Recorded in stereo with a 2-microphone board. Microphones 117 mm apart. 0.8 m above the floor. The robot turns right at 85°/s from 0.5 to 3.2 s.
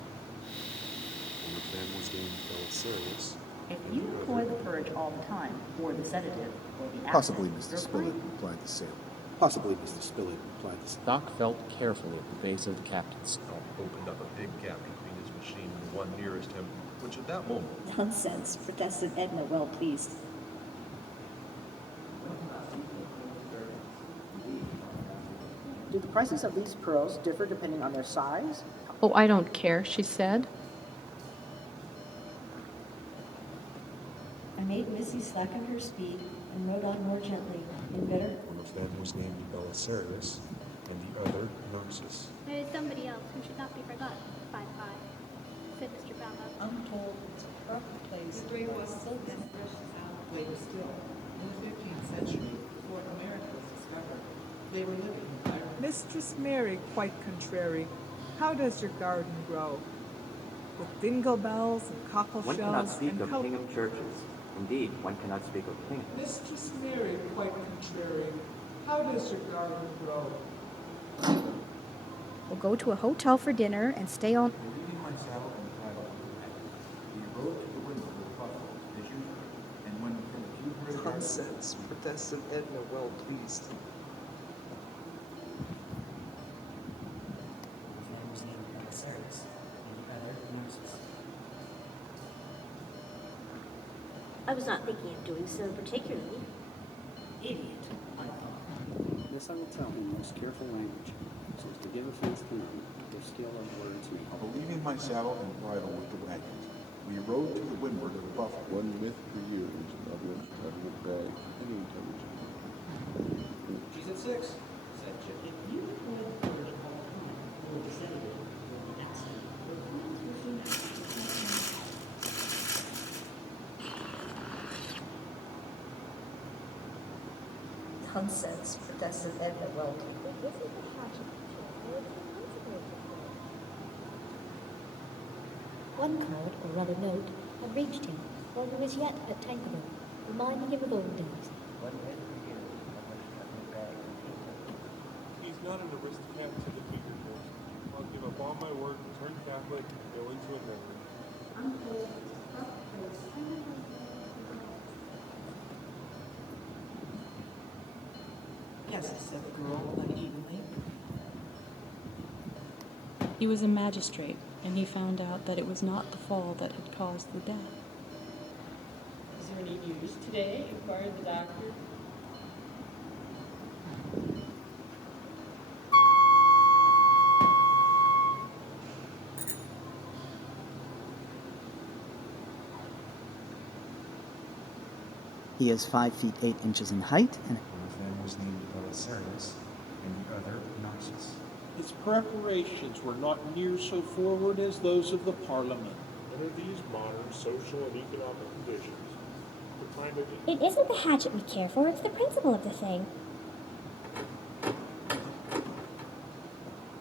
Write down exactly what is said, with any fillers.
When the plan was getting felt serious. If you employ the purge all the time, or the sedative, or the acid, possibly Mister Spilett applied the saline. Possibly Mister Spilett applied the saline. Doc felt carefully at the base of the captain's skull. Opened up a big gap between his machine and the one nearest him, which at that moment... Nonsense, protested Edna, well pleased. Do the prices of these pearls differ depending on their size? Oh, I don't care, she said. I made Missy slacken her speed and rode on more gently and better. One of them was named Belisarius, and the other Narcissus. There is somebody else who should not be forgotten, by the by, said Mister Brownlow. I'm told it's a perfect place the three was still this precious out way still. In the fifteenth century, before America was discovered, they were living in Ireland. Mistress Mary, quite contrary. How does your garden grow? With dingle bells and cockle one shells cannot speak and of king of churches. Indeed, one cannot speak of king. Mistress Mary, quite contrary. How does your garden grow? We'll go to a hotel for dinner and stay on. Leaving my saddle and bridle on the back, we rode to the window with the buffalo, as usual, and when within a few hurried yards... Nonsense, protested Edna, well pleased. I was not thinking of doing so particularly. Idiot, I thought. This I will tell in most careful language, so as to give offense to none, their skill of words may help. Leaving my saddle and bridle with the wagons, we rode to the windward of the buffalo. One myth per year is another government bag any intelligence. She's at six, said Chip. If you employ the purge all the time, or the sedative, or the acid, or the plans will soon have nonsense, protested Edna, well pleased. This is the hatchet control, or the principal control. One card, or rather note, had reached him while he was yet at Tankerville, reminding him of old days. One myth per year is another government bag he's not an aristocrat to the fingertips. I'll give up all my work, turn Catholic, and go into a nunnery. I'm told it's a tough place. Yes, said the girl unevenly. He was a magistrate, and he found out that it was not the fall that had caused the death. Is there any news today? Inquired the doctor. He is five feet eight inches in height and was named Belisarius, and the other Narcissus. His preparations were not near so forward as those of the Parliament. Under these modern social and economic conditions, the climate... It isn't the hatchet we care for, it's the principle of the thing.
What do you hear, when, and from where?
1.4 s a man speaking: 150° left, 2 m; by 4.7 s 60° right, 2 m
3.7 s a woman speaking: 15° right (ahead or behind), 4.5 m
7.1 s a man speaking: 35° left (ahead or behind), 0.8 m
9.4 s a man speaking: 60° right (ahead or behind), 1.7 m
11.1 s a man speaking: 40° right (ahead or behind), 0.9 m
13.5 s a man speaking: 5° left (ahead or behind), 3 m
17.8 s a woman speaking: 65° right (ahead or behind), 1.9 m
22.2 s a man speaking: 35° left (ahead or behind), 10 m
25.9 s a man speaking: 40° right (ahead or behind), 2 m
29.0 s a woman speaking: 10° right (ahead or behind), 0.9 m
34.6 s a woman speaking: 85° left, 4 m
38.5 s a man speaking: 55° right (ahead or behind), 3.5 m
42.5 s a woman speaking: 5° right (ahead or behind), 2.0 m
46.6 s a woman speaking: 60° left (ahead or behind), 3.5 m
48.3 s a woman speaking: 70° left (ahead or behind), 9.5 m
50.3 s a woman speaking: 50° left (ahead or behind), 8 m
55.8 s a woman speaking: 20° right (ahead or behind), 0.8 m
62.4 s a man speaking: 20° left (ahead or behind), 2.5 m
66.1 s a woman speaking: 50° left (ahead or behind), 8 m
71.2 s a microwave: 35° right (ahead or behind), 0.8 m
72.5 s a woman speaking: centre (ahead or behind), 0.7 m
74.6 s a man speaking: 15° left (ahead or behind), 6 m
80.9 s a woman speaking: 35° left (ahead or behind), 2 m
87.9 s a man speaking: 50° left (ahead or behind), 6 m
94.5 s a woman speaking: 10° left (ahead or behind), 3 m
97.4 s a man speaking: 75° left (ahead or behind), 9 m
99.3 s a man speaking: 65° left (ahead or behind), 1.9 m
104.4 s a man speaking: 30° right (ahead or behind), 4.5 m
108.7 s a man speaking: 50° right (ahead or behind), 1.3 m
113.9 s a man speaking: 60° left (ahead or behind), 10 m
115.4 s a woman speaking: 85° left, 8.5 m
120.7 s crumpling: 30° left (ahead or behind), 7 m
123.8 s a whoosh: 10° left (ahead or behind), 2.5 m
128.0 s a woman speaking: 35° left (ahead or behind), 5 m
130.2 s a woman speaking: 35° right (ahead or behind), 3.5 m
136.0 s a woman speaking: 65° right (ahead or behind), 3 m
141.8 s a man speaking: 15° left (ahead or behind), 6 m
145.3 s a man speaking: 50° right (ahead or behind), 3 m
151.6 s a woman speaking: 35° left (ahead or behind), 9.5 m
153.3 s a woman speaking: 40° left (ahead or behind), 8 m
158.9 s a man speaking: 45° left (ahead or behind), 7 m
163.4 s a woman speaking: 55° left (ahead or behind), 0.9 m
169.4 s a woman speaking: 85° left, 4 m
175.9 s a flute: 40° left (ahead or behind), 1.3 m
179.4 s a bicycle bell: 20° right (ahead or behind), 4 m
185.6 s a man speaking: 35° left (ahead or behind), 0.5 m
187.7 s a man speaking: 35° left (ahead or behind), 5.5 m
191.8 s a man speaking: 55° left (ahead or behind), 1.6 m
196.3 s a man speaking: 65° left (ahead or behind), 2.5 m
200.5 s a woman speaking: 50° left (ahead or behind), 1.4 m
204.0 s a rattle: 15° right (ahead or behind), 3 m